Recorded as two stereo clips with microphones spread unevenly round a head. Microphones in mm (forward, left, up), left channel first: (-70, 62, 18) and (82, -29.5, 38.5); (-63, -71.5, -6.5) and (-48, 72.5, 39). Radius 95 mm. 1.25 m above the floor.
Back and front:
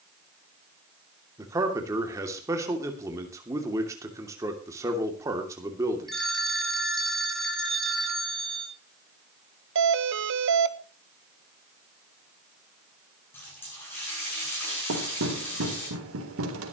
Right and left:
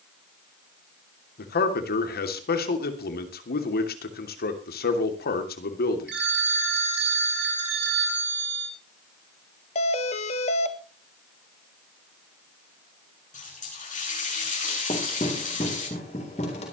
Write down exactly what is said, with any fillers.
The carpenter has special implements with which to construct the several parts of a building.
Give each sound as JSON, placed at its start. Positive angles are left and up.
{"t": 1.4, "sound": "a man speaking", "azimuth_deg": -105, "distance_m": 3.0}
{"t": 6.1, "sound": "a phone ringing", "azimuth_deg": 60, "distance_m": 4.0}
{"t": 9.8, "sound": "a doorbell", "azimuth_deg": -50, "distance_m": 1.3}
{"t": 13.3, "sound": "a running tap", "azimuth_deg": -130, "distance_m": 10.0}
{"t": 14.9, "sound": "knocking", "azimuth_deg": -40, "distance_m": 3.5}